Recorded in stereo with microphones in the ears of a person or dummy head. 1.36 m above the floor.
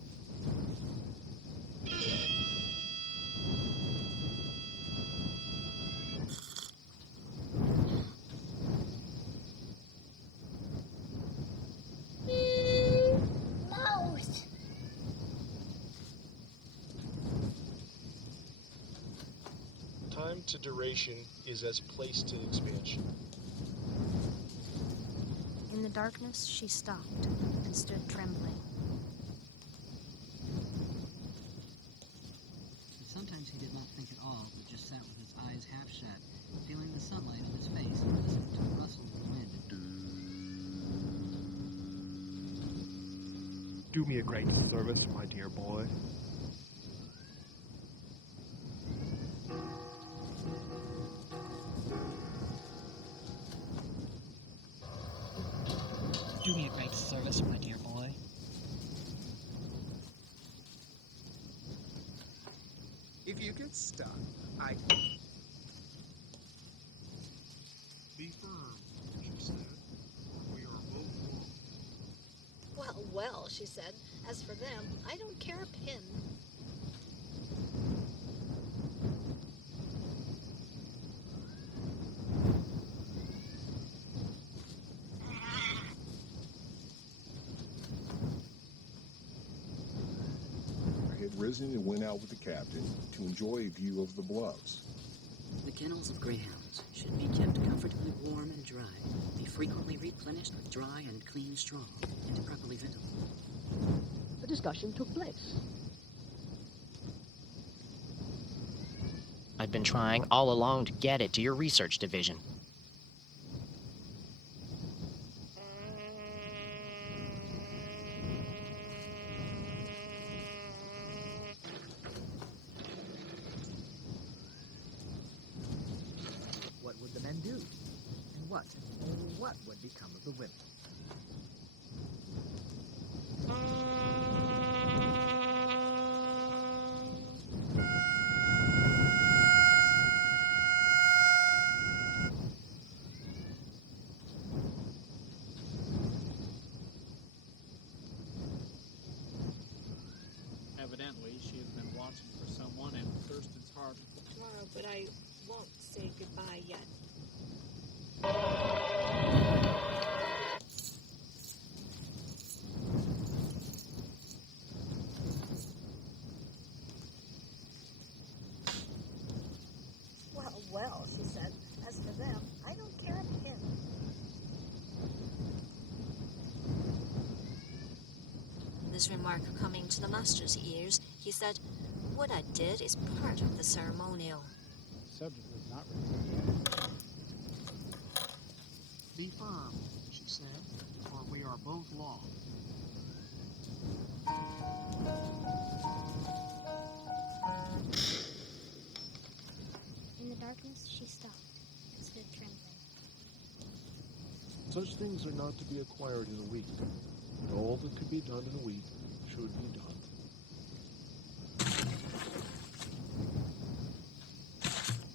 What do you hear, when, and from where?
1.9 s a violin: 50° right (ahead or behind)
6.3 s a gasp: 85° right
12.3 s a squeak: 35° left (ahead or behind)
13.6 s a child speaking: 20° left (ahead or behind)
20.1 s a man speaking: 30° right (ahead or behind)
25.7 s a woman speaking: 75° left (ahead or behind)
33.0 s a man speaking: 70° right (ahead or behind)
39.7 s singing: 5° left (ahead or behind)
43.9 s a man speaking: 15° right (ahead or behind)
49.5 s a piano: 15° right (ahead or behind)
54.8 s a door slam: 25° left (ahead or behind)
56.4 s a man speaking: 40° right (ahead or behind)
63.3 s a woman speaking: 75° right (ahead or behind)
64.9 s a piano: 45° left (ahead or behind)
68.2 s a man speaking: 55° right (ahead or behind)
72.8 s a woman speaking: 5° right (ahead or behind)
85.2 s a cat meowing: 75° right (ahead or behind)
91.1 s a man speaking: 15° left (ahead or behind)
95.7 s a man speaking: 70° right (ahead or behind)
102.0 s a thud: 40° left (ahead or behind)
104.4 s a man speaking: 5° right (ahead or behind)
109.6 s a man speaking: centre (ahead or behind)
115.6 s a trumpet: 55° right (ahead or behind)
121.6 s a sliding door: 65° right (ahead or behind)
126.8 s a man speaking: 65° right (ahead or behind)
133.5 s a trumpet: 75° right (ahead or behind)
137.8 s a violin: 50° right (ahead or behind)
150.8 s a man speaking: 80° left
154.3 s a woman speaking: 50° right (ahead or behind)
158.2 s singing: 5° left (ahead or behind)
160.7 s keys jangling: 65° right (ahead or behind)
168.7 s a snare drum: 80° right
170.3 s a woman speaking: 20° right (ahead or behind)
178.9 s a woman speaking: 90° left
185.0 s a man speaking: centre (ahead or behind)
186.7 s a dropped coin: 15° left (ahead or behind)
189.2 s a man speaking: 25° right (ahead or behind)
194.3 s a piano: 20° left (ahead or behind)
197.9 s a gunshot: 5° right (ahead or behind)
200.2 s a woman speaking: 45° right (ahead or behind)
204.7 s a man speaking: 35° right (ahead or behind)
211.6 s a splash: 55° left (ahead or behind)